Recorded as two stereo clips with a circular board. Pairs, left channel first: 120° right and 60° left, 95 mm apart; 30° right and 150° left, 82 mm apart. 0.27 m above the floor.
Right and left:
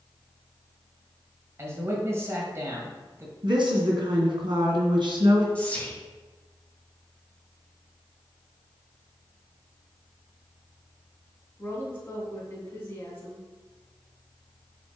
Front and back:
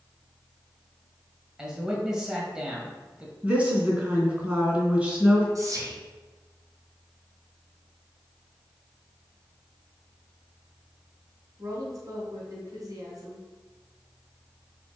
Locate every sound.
1.6 s a man speaking: 75° left, 1.8 m
3.4 s a woman speaking: 80° left, 2.5 m
5.5 s whispering: 170° left, 2 m
11.6 s a woman speaking: 175° left, 2.5 m